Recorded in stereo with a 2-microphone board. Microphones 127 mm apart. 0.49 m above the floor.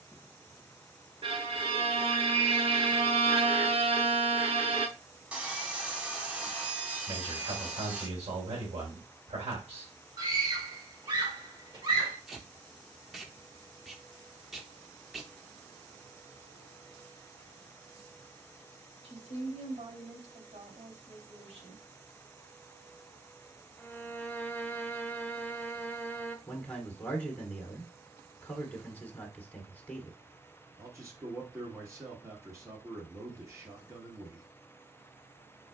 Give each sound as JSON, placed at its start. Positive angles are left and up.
{"t": 1.2, "sound": "a violin", "side_deg": -45, "distance_m": 0.7}
{"t": 5.3, "sound": "sawing", "side_deg": -10, "distance_m": 1.3}
{"t": 7.1, "sound": "a man speaking", "side_deg": -60, "distance_m": 2.5}
{"t": 10.2, "sound": "a scream", "side_deg": -40, "distance_m": 1.8}
{"t": 12.3, "sound": "tape being pulled", "side_deg": 0, "distance_m": 0.8}
{"t": 19.0, "sound": "a woman speaking", "side_deg": -60, "distance_m": 3.0}
{"t": 23.8, "sound": "a violin", "side_deg": 15, "distance_m": 0.7}
{"t": 26.5, "sound": "a man speaking", "side_deg": 15, "distance_m": 1.4}
{"t": 30.8, "sound": "a man speaking", "side_deg": -25, "distance_m": 1.3}